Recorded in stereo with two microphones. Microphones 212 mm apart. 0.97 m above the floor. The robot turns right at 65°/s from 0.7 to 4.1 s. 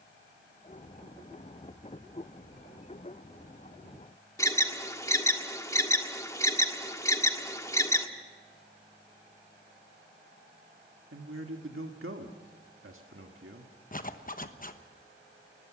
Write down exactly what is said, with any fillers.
And where did the goat go? Asked Pinocchio.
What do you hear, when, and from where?
4.4 s an alarm: 15° left (ahead or behind), 1.4 m
11.1 s a man speaking: 80° right, 1.6 m
13.9 s a zipper: 40° left (ahead or behind), 1.1 m